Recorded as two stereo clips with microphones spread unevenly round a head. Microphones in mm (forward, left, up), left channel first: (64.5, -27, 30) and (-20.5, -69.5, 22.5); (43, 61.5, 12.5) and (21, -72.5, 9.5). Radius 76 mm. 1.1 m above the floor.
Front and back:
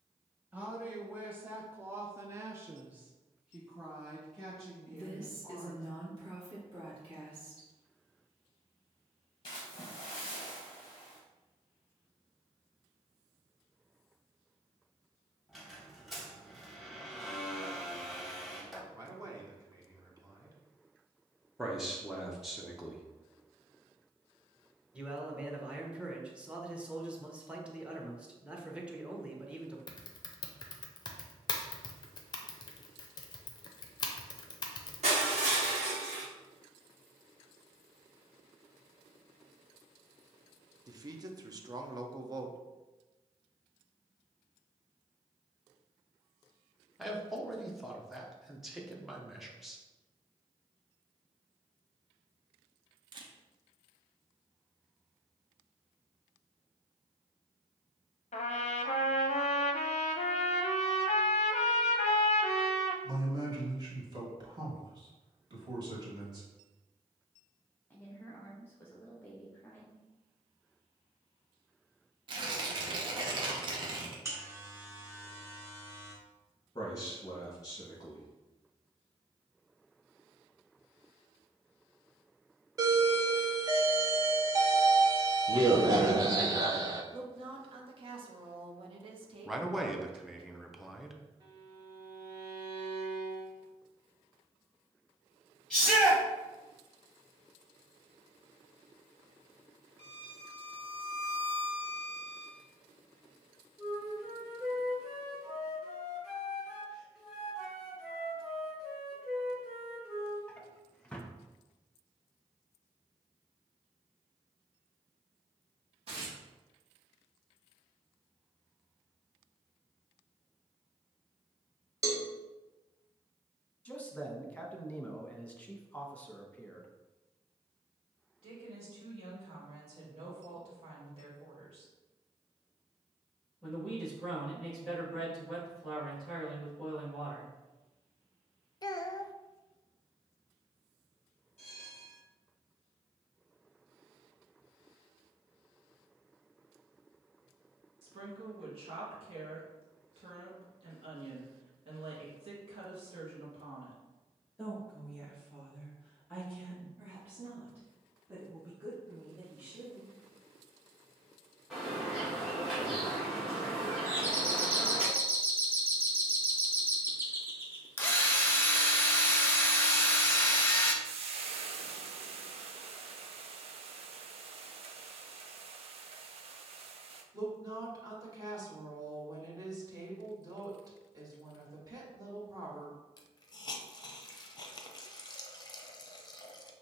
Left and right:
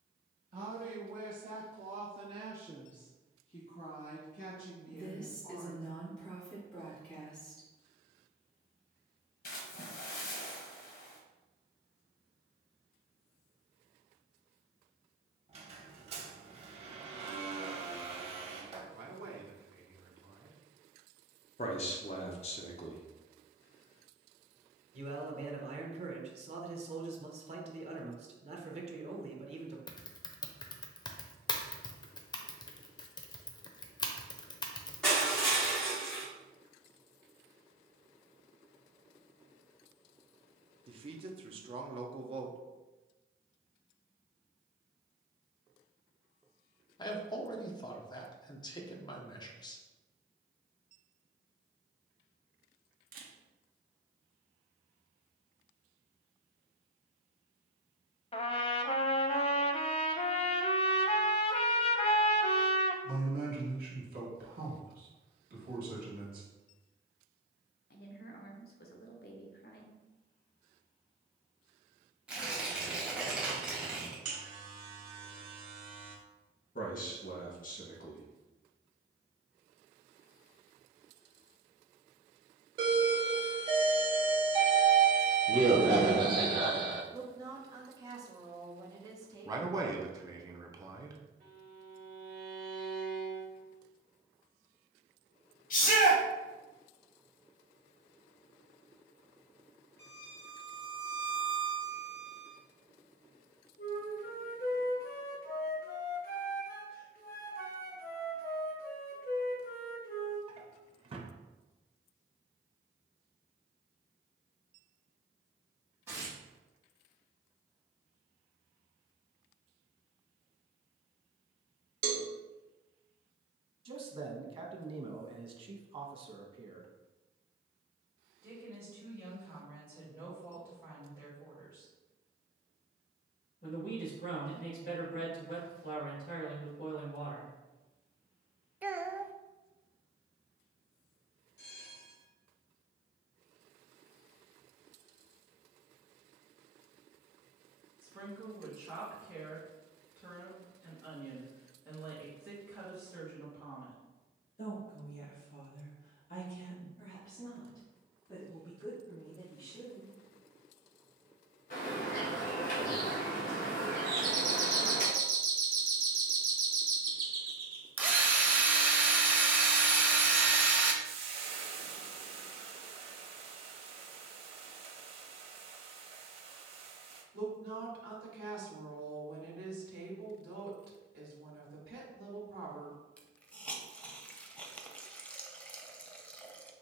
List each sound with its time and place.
0.5 s a woman speaking: 80° right, 1.5 m; by 5.9 s 110° left, 2 m
4.9 s a woman speaking: 165° left, 1.9 m
9.4 s a splash: 80° left, 1.0 m
15.5 s a squeak: 60° right, 1.1 m
18.9 s a man speaking: 105° right, 1.3 m
21.6 s a man speaking: 120° left, 0.7 m
24.9 s a man speaking: 80° right, 1.1 m
29.9 s typing on a keyboard: 35° left, 0.5 m
35.0 s crushing: 165° left, 1.3 m
40.9 s a man speaking: 130° right, 0.6 m
47.0 s a man speaking: 125° left, 0.6 m
53.1 s a camera shutter: 120° right, 0.9 m
58.3 s a trumpet: 30° left, 0.5 m
63.0 s a man speaking: 115° right, 1.9 m
67.9 s a woman speaking: 105° left, 0.8 m
72.3 s tearing paper: straight behind, 0.7 m
74.2 s a buzzer: 105° right, 1.5 m
76.8 s a man speaking: 80° left, 1.3 m
82.8 s a doorbell: 140° right, 0.8 m
87.1 s a woman speaking: 165° right, 0.8 m
89.5 s a man speaking: 75° right, 0.7 m
91.4 s a violin: 120° right, 1.6 m
95.7 s a shout: 110° left, 1.8 m
100.0 s a violin: 155° left, 0.9 m
103.8 s a flute: 115° left, 0.9 m
110.5 s a drawer: 50° right, 0.6 m
116.1 s tearing paper: 175° right, 1.3 m
122.0 s a cowbell: 100° right, 0.8 m
123.8 s a man speaking: 50° right, 0.9 m
128.4 s a woman speaking: straight behind, 2 m
133.6 s a man speaking: 115° left, 2.0 m
138.8 s a child speaking: 20° right, 0.5 m
141.6 s a bell: 100° left, 2.0 m
148.0 s a woman speaking: 175° right, 1.5 m
154.6 s a woman speaking: 110° left, 1.4 m
157.0 s a woman speaking: 145° left, 0.8 m
161.7 s a bird: 120° left, 1.0 m
164.1 s a doorbell: 90° right, 1.6 m
168.0 s a drill: 25° right, 0.6 m
171.0 s frying: 150° right, 0.5 m
177.3 s a woman speaking: 105° right, 1.5 m
183.2 s a hiss: straight ahead, 0.6 m